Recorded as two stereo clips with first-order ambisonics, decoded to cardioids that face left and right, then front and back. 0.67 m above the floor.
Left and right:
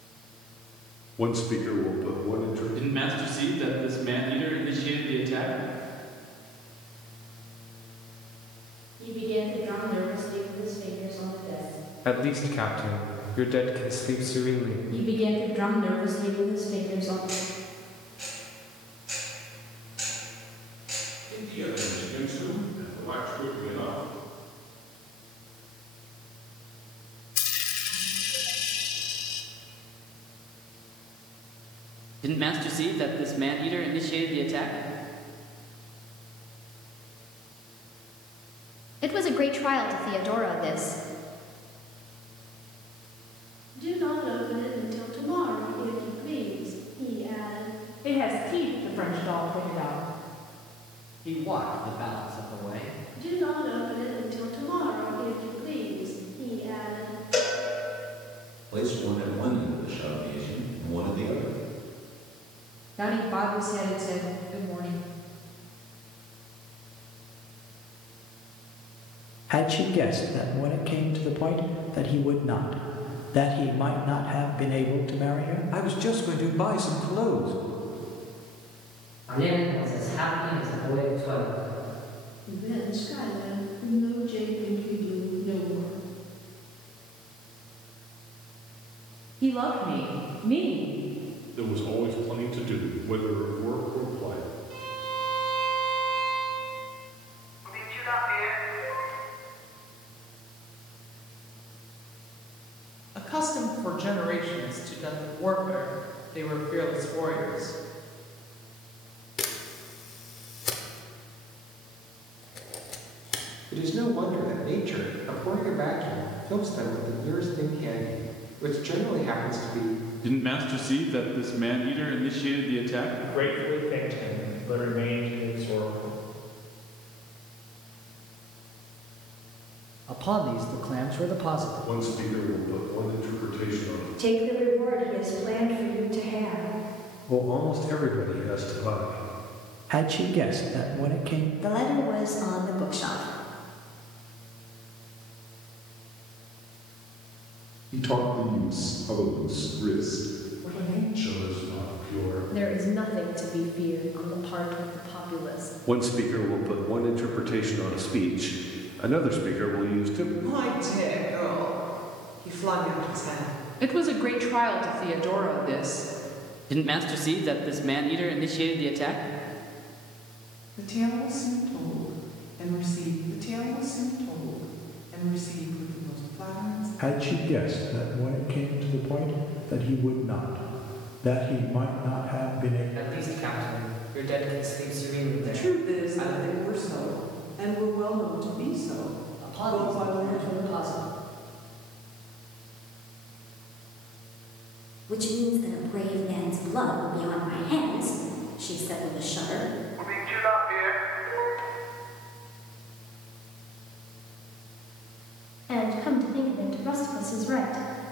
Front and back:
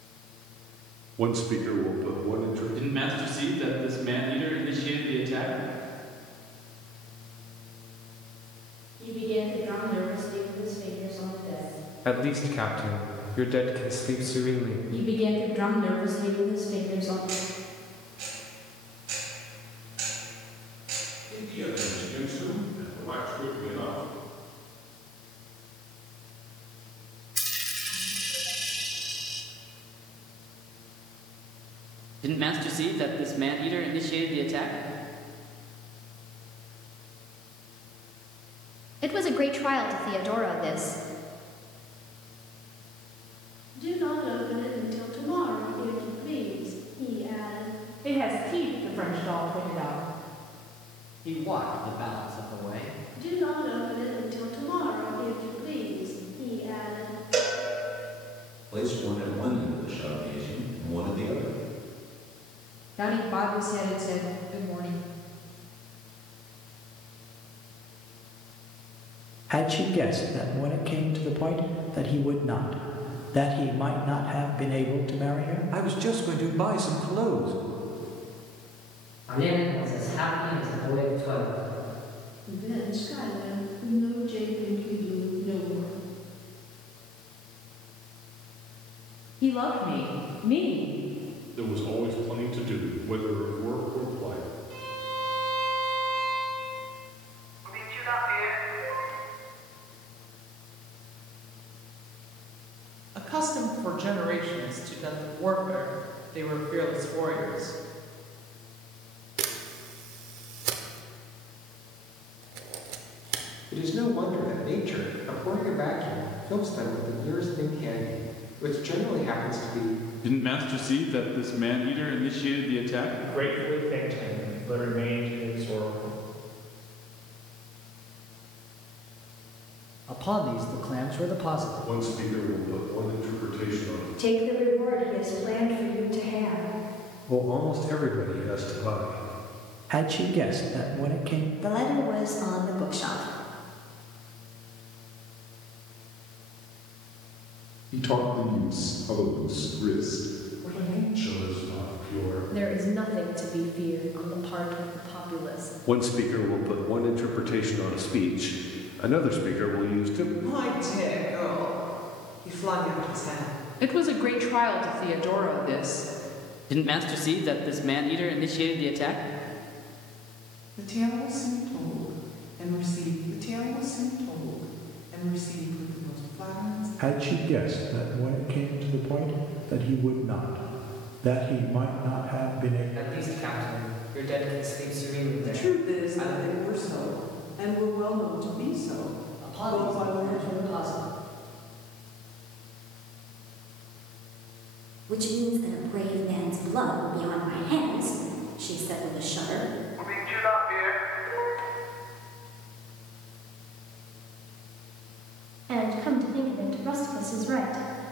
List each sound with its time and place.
1.2 s a man speaking: 160° left, 0.8 m; by 2.6 s 140° left, 1.9 m
2.8 s a man speaking: 130° right, 1.7 m
9.0 s a woman speaking: 105° right, 3 m
12.1 s a man speaking: 55° left, 0.6 m
14.9 s a woman speaking: 35° left, 1.1 m
17.3 s ticking: 165° right, 2.5 m
21.3 s a man speaking: 80° right, 2.5 m
27.4 s a dropped coin: 90° left, 0.6 m
32.2 s a man speaking: 140° right, 0.8 m
39.0 s a woman speaking: 65° left, 0.6 m
43.8 s a woman speaking: 35° right, 2 m
48.0 s a woman speaking: 100° left, 1.0 m
51.2 s a man speaking: 25° left, 1.2 m
53.1 s a woman speaking: 30° right, 2.5 m
57.3 s a cowbell: 150° left, 1.4 m
58.7 s a man speaking: 90° right, 3 m
63.0 s a woman speaking: 10° right, 0.8 m
69.5 s a man speaking: 75° left, 0.8 m
75.7 s a man speaking: 135° left, 1.0 m
79.3 s a man speaking: 30° left, 3 m
82.5 s a woman speaking: 70° left, 1.4 m
89.4 s a woman speaking: 25° right, 0.8 m
91.6 s a man speaking: 120° right, 1.6 m
94.7 s a violin: 145° right, 1.6 m
97.7 s a man speaking: 150° left, 3 m
103.2 s a woman speaking: 160° left, 1.1 m
109.4 s a camera shutter: 155° left, 0.6 m
113.7 s a man speaking: 45° right, 1.5 m
120.2 s a man speaking: 5° right, 0.6 m
123.2 s a man speaking: 100° left, 2 m
130.1 s a man speaking: 80° right, 0.5 m
131.8 s a man speaking: 65° left, 2.5 m
134.2 s a woman speaking: 30° right, 2 m
137.3 s a man speaking: 55° left, 0.7 m
139.9 s a man speaking: 130° right, 0.8 m
141.6 s a woman speaking: 45° left, 0.7 m
147.9 s a man speaking: 5° right, 1.3 m
150.6 s a man speaking: 65° left, 2.5 m
152.5 s a woman speaking: 100° left, 0.9 m
155.9 s a man speaking: 15° right, 0.8 m
160.4 s a woman speaking: 60° right, 2 m
163.8 s a woman speaking: 15° right, 0.9 m
166.7 s a man speaking: 15° right, 0.5 m
170.8 s a woman speaking: 65° left, 1.4 m
173.3 s a woman speaking: 25° left, 2.0 m
177.0 s a man speaking: 155° left, 0.6 m
182.9 s a man speaking: 115° right, 2 m
185.4 s a woman speaking: 25° right, 1.6 m
189.4 s a man speaking: 105° right, 3 m
195.1 s a woman speaking: 155° left, 1.7 m
200.0 s a man speaking: 55° right, 0.9 m
205.7 s a woman speaking: 145° left, 1.5 m